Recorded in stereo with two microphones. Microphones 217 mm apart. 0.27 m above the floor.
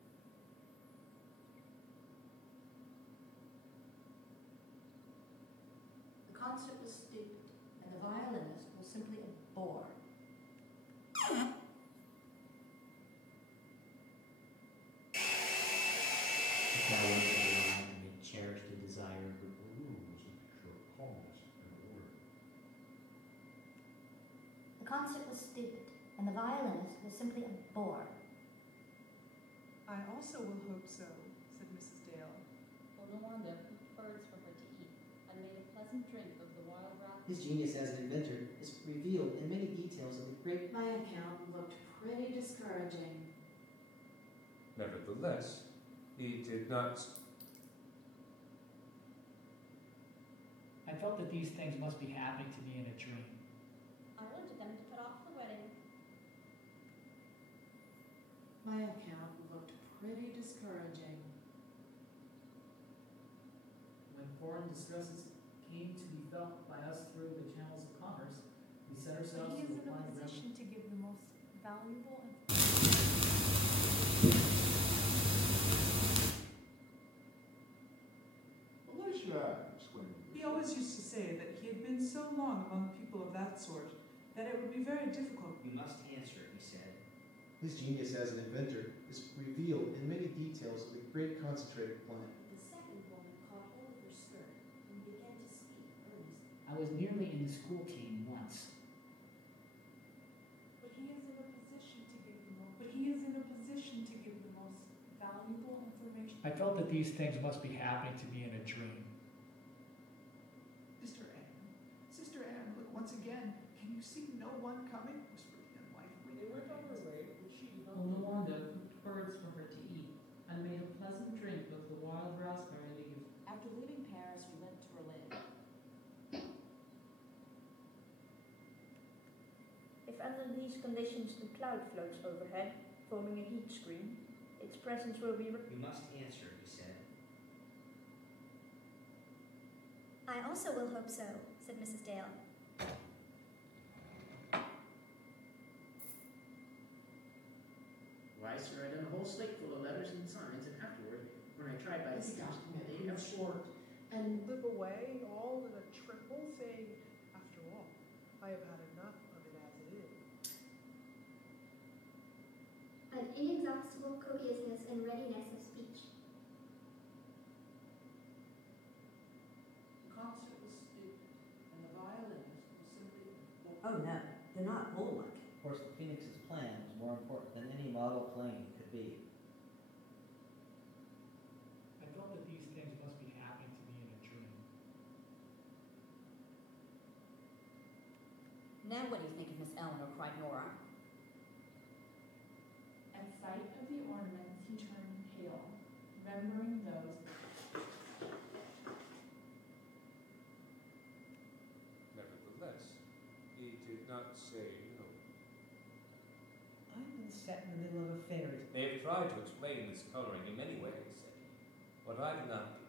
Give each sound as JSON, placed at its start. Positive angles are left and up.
{"t": 6.3, "sound": "a woman speaking", "side_deg": 70, "distance_m": 2.5}
{"t": 11.2, "sound": "a cupboard door", "side_deg": 65, "distance_m": 0.6}
{"t": 15.1, "sound": "a hair dryer", "side_deg": 40, "distance_m": 1.4}
{"t": 16.7, "sound": "a man speaking", "side_deg": 30, "distance_m": 2.5}
{"t": 19.6, "sound": "a man speaking", "side_deg": 45, "distance_m": 4.0}
{"t": 24.8, "sound": "a woman speaking", "side_deg": 10, "distance_m": 1.4}
{"t": 29.9, "sound": "a woman speaking", "side_deg": 5, "distance_m": 1.2}
{"t": 33.0, "sound": "a woman speaking", "side_deg": -20, "distance_m": 1.2}
{"t": 37.3, "sound": "a man speaking", "side_deg": -20, "distance_m": 1.9}
{"t": 40.7, "sound": "a woman speaking", "side_deg": 65, "distance_m": 3.0}
{"t": 44.8, "sound": "a man speaking", "side_deg": 15, "distance_m": 1.0}
{"t": 47.1, "sound": "a clink", "side_deg": -5, "distance_m": 1.4}
{"t": 50.9, "sound": "a man speaking", "side_deg": 35, "distance_m": 1.5}
{"t": 54.2, "sound": "a woman speaking", "side_deg": -25, "distance_m": 1.3}
{"t": 58.6, "sound": "a woman speaking", "side_deg": -60, "distance_m": 1.9}
{"t": 64.1, "sound": "a man speaking", "side_deg": 75, "distance_m": 4.0}
{"t": 69.3, "sound": "a woman speaking", "side_deg": 0, "distance_m": 1.3}
{"t": 72.5, "sound": "a thud", "side_deg": -25, "distance_m": 1.1}
{"t": 78.9, "sound": "a man speaking", "side_deg": -25, "distance_m": 1.8}
{"t": 80.3, "sound": "a woman speaking", "side_deg": 0, "distance_m": 2.0}
{"t": 85.6, "sound": "a man speaking", "side_deg": -55, "distance_m": 2.5}
{"t": 87.6, "sound": "a man speaking", "side_deg": -15, "distance_m": 1.4}
{"t": 92.4, "sound": "a woman speaking", "side_deg": -10, "distance_m": 2.0}
{"t": 96.7, "sound": "a man speaking", "side_deg": 45, "distance_m": 1.7}
{"t": 100.8, "sound": "a woman speaking", "side_deg": 20, "distance_m": 1.3}
{"t": 102.8, "sound": "a woman speaking", "side_deg": 40, "distance_m": 1.9}
{"t": 106.4, "sound": "a man speaking", "side_deg": 45, "distance_m": 1.3}
{"t": 111.0, "sound": "a man speaking", "side_deg": 0, "distance_m": 1.9}
{"t": 116.4, "sound": "a woman speaking", "side_deg": -20, "distance_m": 1.6}
{"t": 117.9, "sound": "a woman speaking", "side_deg": 50, "distance_m": 4.0}
{"t": 123.5, "sound": "a woman speaking", "side_deg": 5, "distance_m": 1.5}
{"t": 125.3, "sound": "tapping", "side_deg": 0, "distance_m": 1.1}
{"t": 130.1, "sound": "a woman speaking", "side_deg": -10, "distance_m": 0.9}
{"t": 135.7, "sound": "a man speaking", "side_deg": 55, "distance_m": 3.5}
{"t": 140.3, "sound": "a woman speaking", "side_deg": 0, "distance_m": 1.0}
{"t": 142.8, "sound": "a drawer", "side_deg": -50, "distance_m": 0.5}
{"t": 146.0, "sound": "a dropped coin", "side_deg": 25, "distance_m": 1.5}
{"t": 148.3, "sound": "a man speaking", "side_deg": 60, "distance_m": 3.5}
{"t": 152.1, "sound": "a woman speaking", "side_deg": 40, "distance_m": 4.0}
{"t": 154.5, "sound": "a woman speaking", "side_deg": -5, "distance_m": 0.9}
{"t": 160.4, "sound": "keys jangling", "side_deg": -25, "distance_m": 0.8}
{"t": 163.1, "sound": "a woman speaking", "side_deg": 70, "distance_m": 2.5}
{"t": 170.0, "sound": "a woman speaking", "side_deg": -70, "distance_m": 3.0}
{"t": 173.8, "sound": "a woman speaking", "side_deg": 10, "distance_m": 1.9}
{"t": 175.6, "sound": "a man speaking", "side_deg": -30, "distance_m": 1.1}
{"t": 182.0, "sound": "a man speaking", "side_deg": -40, "distance_m": 2.5}
{"t": 188.8, "sound": "a woman speaking", "side_deg": 20, "distance_m": 1.0}
{"t": 193.1, "sound": "a woman speaking", "side_deg": 30, "distance_m": 2.5}
{"t": 197.3, "sound": "running footsteps", "side_deg": 85, "distance_m": 3.0}
{"t": 202.1, "sound": "a man speaking", "side_deg": -20, "distance_m": 1.0}
{"t": 206.9, "sound": "a man speaking", "side_deg": -30, "distance_m": 1.3}
{"t": 208.7, "sound": "a man speaking", "side_deg": -20, "distance_m": 1.3}